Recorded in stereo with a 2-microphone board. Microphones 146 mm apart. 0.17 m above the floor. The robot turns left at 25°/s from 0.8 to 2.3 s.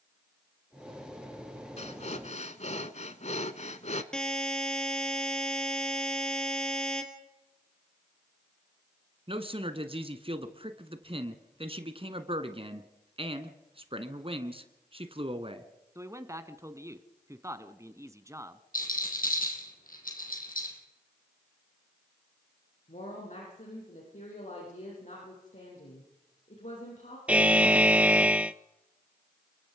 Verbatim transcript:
No sooner did Zizi feel the prick of the pin than she became a bird again, and, spreading her wings, she flew away. So he went back and told the youth, who thought it would be an easy job. Moral maxims and ethereal ideas notwithstanding, it was impossible.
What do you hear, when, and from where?
1.8 s breathing: 50° left (ahead or behind), 1.0 m
4.1 s a buzzer: 5° left (ahead or behind), 2.5 m
9.3 s a man speaking: 40° right (ahead or behind), 1.6 m
15.9 s a man speaking: 20° right (ahead or behind), 1.4 m
18.7 s a rattle: 75° left (ahead or behind), 4 m
22.9 s a woman speaking: 60° left (ahead or behind), 7.5 m
27.3 s a buzzer: 10° right (ahead or behind), 0.7 m